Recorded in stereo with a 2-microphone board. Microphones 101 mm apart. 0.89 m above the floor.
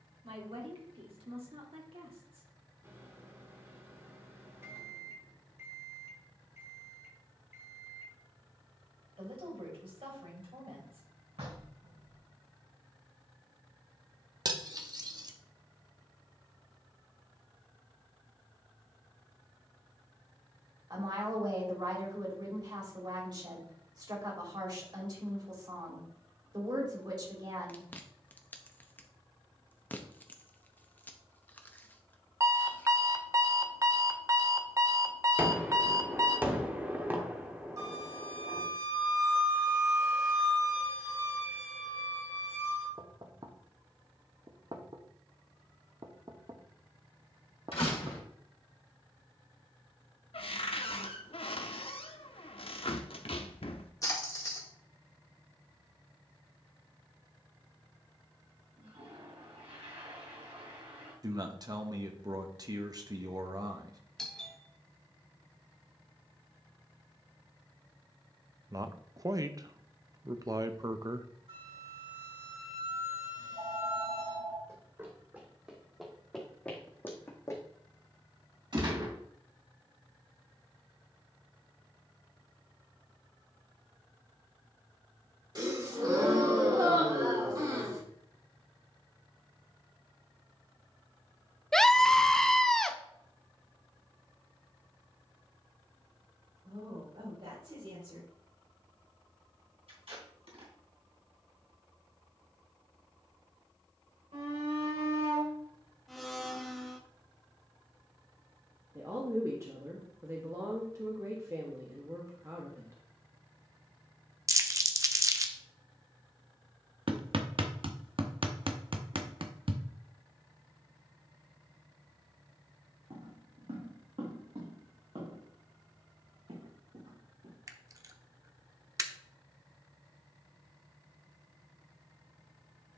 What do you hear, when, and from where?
0.2 s a woman speaking: 70° right (ahead or behind), 2.5 m
2.8 s a microwave: 25° right (ahead or behind), 1.6 m
9.2 s a woman speaking: 70° right (ahead or behind), 4 m
11.4 s knocking: 85° right, 4 m
14.4 s cutlery clinking: 45° right (ahead or behind), 0.8 m
20.9 s a woman speaking: 45° right (ahead or behind), 3 m
27.7 s chewing: 20° left (ahead or behind), 0.8 m
32.4 s an alarm clock: 30° right (ahead or behind), 0.6 m
35.4 s a gunshot: 20° right (ahead or behind), 1.2 m
37.8 s a flute: 35° right (ahead or behind), 1.9 m
43.0 s knocking: 45° right (ahead or behind), 0.8 m
47.7 s a door slam: 80° left, 2.5 m
50.3 s a cupboard door: 70° left (ahead or behind), 0.7 m
54.0 s a splash: 35° left (ahead or behind), 2 m
58.8 s a toilet flushing: 85° right, 2.5 m
61.2 s a man speaking: 40° right (ahead or behind), 1.0 m
64.2 s a doorbell: 5° left (ahead or behind), 1.5 m
68.7 s a man speaking: 35° right (ahead or behind), 0.5 m
71.5 s a flute: 70° right (ahead or behind), 3 m
73.4 s a phone ringing: 75° right (ahead or behind), 4 m
74.7 s running footsteps: 30° right (ahead or behind), 2.5 m; by 77.6 s 30° left (ahead or behind), 2.5 m
78.7 s a gunshot: 50° right (ahead or behind), 2.5 m
85.5 s a gasp: 45° right (ahead or behind), 2.5 m
91.7 s a scream: 5° left (ahead or behind), 0.7 m
96.6 s a woman speaking: 65° right (ahead or behind), 5 m
99.9 s tape being pulled: 70° right (ahead or behind), 3 m
104.3 s a shout: 75° right (ahead or behind), 3.5 m
106.1 s a blender: centre (ahead or behind), 1.1 m
109.0 s a woman speaking: 30° right (ahead or behind), 1.2 m
114.5 s crumpling: 35° right (ahead or behind), 0.7 m
117.1 s hammering: 60° right (ahead or behind), 0.7 m
123.1 s footsteps: 65° right (ahead or behind), 3.5 m; by 127.5 s 75° right (ahead or behind), 5.5 m
127.7 s a camera shutter: 35° right (ahead or behind), 0.7 m